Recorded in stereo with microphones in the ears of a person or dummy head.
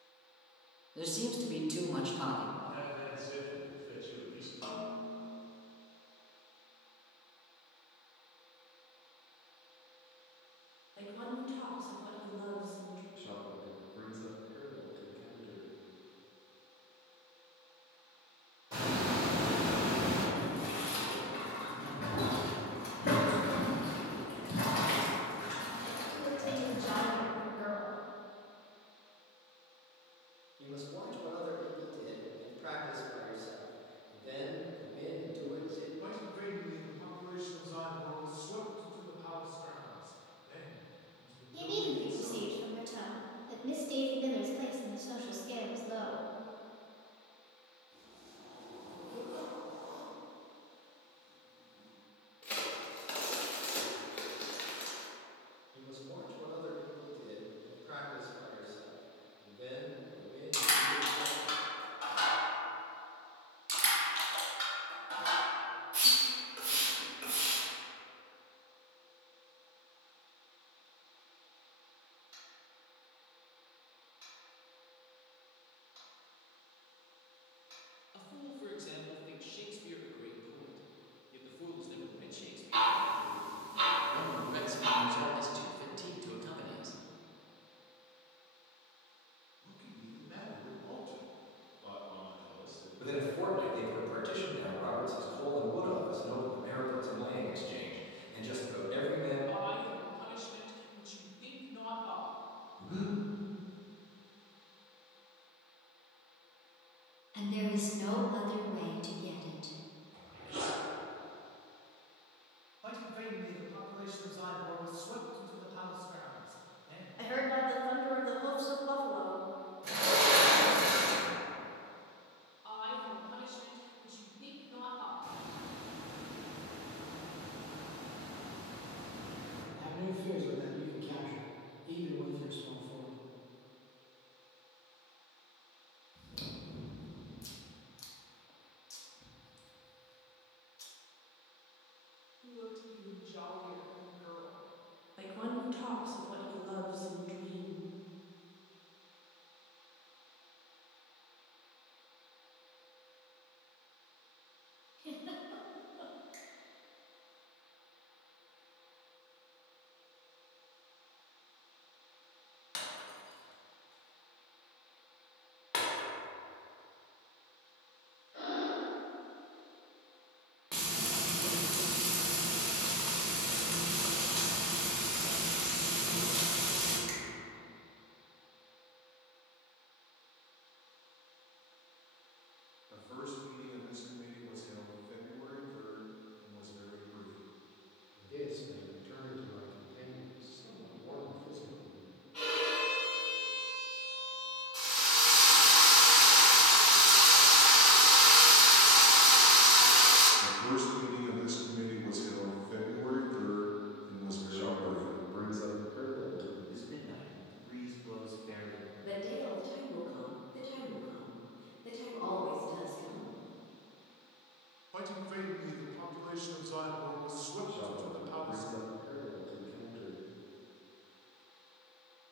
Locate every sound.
0.9 s a man speaking: 5° right (ahead or behind), 0.6 m
2.6 s a man speaking: 20° right (ahead or behind), 1.5 m
4.6 s a snare drum: 25° left (ahead or behind), 0.7 m
11.0 s a woman speaking: 40° left (ahead or behind), 1.4 m
13.1 s a man speaking: 50° left (ahead or behind), 0.8 m
18.7 s a hiss: 15° right (ahead or behind), 1.6 m
20.4 s boiling: 45° left (ahead or behind), 1.0 m
26.1 s a woman speaking: 60° left (ahead or behind), 0.9 m
30.6 s a man speaking: 35° right (ahead or behind), 0.8 m
36.0 s a man speaking: 55° left (ahead or behind), 0.8 m
41.5 s a woman speaking: 65° right (ahead or behind), 1.1 m
47.9 s a zipper: 45° right (ahead or behind), 1.1 m
52.4 s a crack: 10° left (ahead or behind), 0.6 m
55.7 s a man speaking: 35° right (ahead or behind), 1.4 m
60.5 s crushing: 55° left (ahead or behind), 1.3 m
63.7 s crushing: 45° right (ahead or behind), 1.5 m
65.9 s a splash: 10° right (ahead or behind), 0.7 m
72.3 s tapping: 15° right (ahead or behind), 1.3 m
78.1 s a man speaking: 40° left (ahead or behind), 0.6 m
82.7 s ticking: 30° right (ahead or behind), 0.8 m
84.1 s a man speaking: 70° right (ahead or behind), 0.7 m
89.6 s a man speaking: 10° right (ahead or behind), 1.1 m
93.0 s a man speaking: 25° left (ahead or behind), 1.4 m
99.5 s a woman speaking: 65° left (ahead or behind), 1.0 m
102.8 s breathing: 40° left (ahead or behind), 1.7 m
107.3 s a woman speaking: 55° left (ahead or behind), 0.7 m
110.1 s a zipper: 60° right (ahead or behind), 1.1 m
112.8 s a man speaking: 25° right (ahead or behind), 1.3 m
117.2 s a woman speaking: 15° left (ahead or behind), 0.6 m
119.8 s a sliding door: 50° right (ahead or behind), 0.7 m
122.6 s a woman speaking: 20° left (ahead or behind), 1.7 m
125.2 s a hiss: 55° right (ahead or behind), 1.3 m
129.7 s a man speaking: 10° right (ahead or behind), 1.4 m
136.2 s chewing: 20° left (ahead or behind), 0.6 m
142.4 s a woman speaking: 50° left (ahead or behind), 1.2 m
145.2 s a woman speaking: 5° right (ahead or behind), 0.6 m
155.0 s a giggle: 10° right (ahead or behind), 1.2 m
156.3 s a finger snap: 25° right (ahead or behind), 1.3 m
162.8 s breaking glass: 55° left (ahead or behind), 0.7 m
168.3 s breathing: 60° left (ahead or behind), 0.8 m
170.7 s frying: centre (ahead or behind), 0.6 m
177.1 s a finger snap: 35° right (ahead or behind), 0.7 m
182.9 s a man speaking: 15° right (ahead or behind), 0.8 m
188.2 s a man speaking: 35° left (ahead or behind), 1.1 m
192.3 s a violin: 5° left (ahead or behind), 1.5 m
194.7 s a drill: centre (ahead or behind), 0.9 m
200.4 s a man speaking: 65° right (ahead or behind), 1.3 m
204.5 s a man speaking: 20° left (ahead or behind), 0.8 m
206.7 s a man speaking: 20° left (ahead or behind), 1.4 m
209.0 s a woman speaking: 50° left (ahead or behind), 0.5 m
214.9 s a man speaking: 70° right (ahead or behind), 0.5 m
217.7 s a man speaking: 55° left (ahead or behind), 1.1 m